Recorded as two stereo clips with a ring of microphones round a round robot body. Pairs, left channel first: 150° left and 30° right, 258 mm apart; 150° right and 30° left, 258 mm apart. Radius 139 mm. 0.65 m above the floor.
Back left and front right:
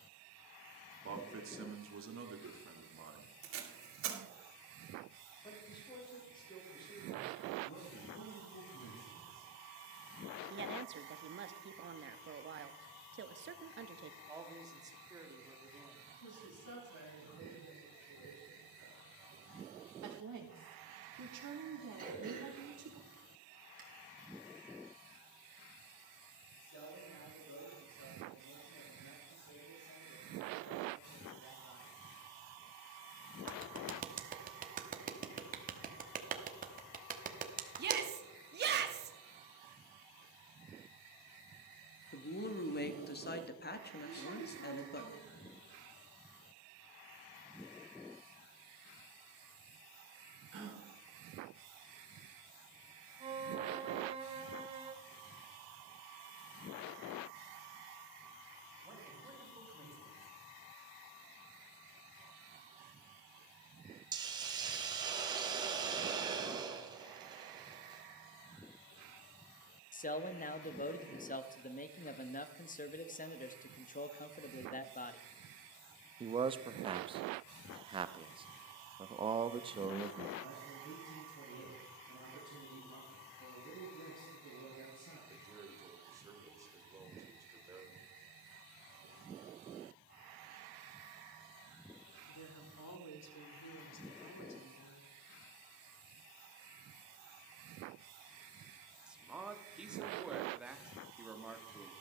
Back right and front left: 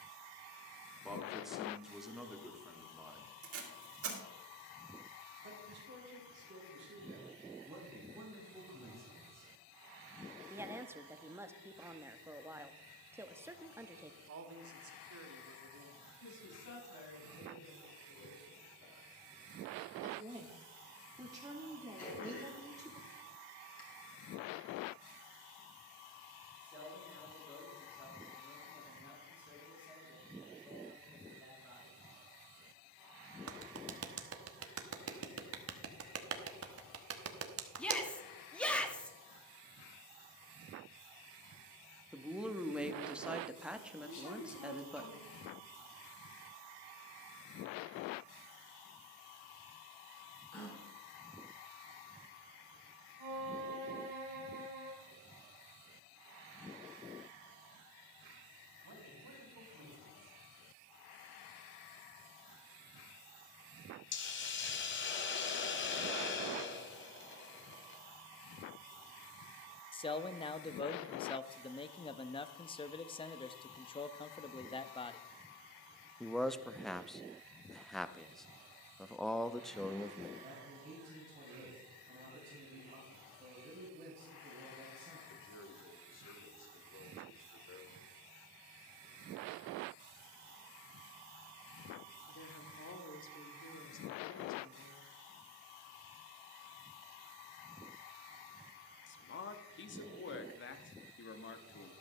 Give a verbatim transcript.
Bob Fitzsimmons was another good friend of mine. But this project still pursuing what the wonderful coincidence. He had answered that he must keep on there for a while, till a certain undertaking. Always in security over there. This was satire of the At length, returning again, we went into the Selling out the road and selling the notion of American service and Yes! Yes! The guru waved aside the patron at once and looked up. Selwyn now devoted himself to the making of enough conservative senators to control comfortably that body. He was perhaps the happiest of all the children of men. After eighteen twenty-eight, an opportunity offered for a little glimpse of the world outside the juries of conservatives as well as for them. There have always been heroes in Hamilton. Smart piece of work, that, he remarked to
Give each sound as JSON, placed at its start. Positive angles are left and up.
{"t": 1.0, "sound": "a man speaking", "azimuth_deg": -60, "distance_m": 1.8}
{"t": 3.4, "sound": "tape being pulled", "azimuth_deg": 5, "distance_m": 3.0}
{"t": 5.4, "sound": "a man speaking", "azimuth_deg": 80, "distance_m": 5.0}
{"t": 7.6, "sound": "a man speaking", "azimuth_deg": 110, "distance_m": 6.5}
{"t": 10.5, "sound": "a woman speaking", "azimuth_deg": -45, "distance_m": 0.9}
{"t": 14.3, "sound": "a man speaking", "azimuth_deg": 45, "distance_m": 1.8}
{"t": 16.1, "sound": "a woman speaking", "azimuth_deg": -175, "distance_m": 5.0}
{"t": 20.0, "sound": "a woman speaking", "azimuth_deg": -45, "distance_m": 1.7}
{"t": 22.0, "sound": "throat clearing", "azimuth_deg": -90, "distance_m": 3.5}
{"t": 26.6, "sound": "a man speaking", "azimuth_deg": 115, "distance_m": 6.0}
{"t": 33.5, "sound": "a clap", "azimuth_deg": 20, "distance_m": 1.2}
{"t": 37.8, "sound": "a shout", "azimuth_deg": -65, "distance_m": 1.7}
{"t": 42.1, "sound": "a woman speaking", "azimuth_deg": 115, "distance_m": 1.0}
{"t": 44.0, "sound": "a woman speaking", "azimuth_deg": -160, "distance_m": 5.5}
{"t": 50.5, "sound": "a gasp", "azimuth_deg": -75, "distance_m": 3.5}
{"t": 53.2, "sound": "a violin", "azimuth_deg": 40, "distance_m": 2.5}
{"t": 58.8, "sound": "a man speaking", "azimuth_deg": 50, "distance_m": 5.5}
{"t": 64.1, "sound": "a hiss", "azimuth_deg": -105, "distance_m": 1.6}
{"t": 69.9, "sound": "a man speaking", "azimuth_deg": 160, "distance_m": 0.7}
{"t": 76.2, "sound": "a man speaking", "azimuth_deg": -65, "distance_m": 0.6}
{"t": 80.4, "sound": "a man speaking", "azimuth_deg": 95, "distance_m": 4.5}
{"t": 85.3, "sound": "a man speaking", "azimuth_deg": -110, "distance_m": 2.0}
{"t": 92.3, "sound": "a woman speaking", "azimuth_deg": 170, "distance_m": 1.9}
{"t": 99.1, "sound": "a man speaking", "azimuth_deg": -115, "distance_m": 1.1}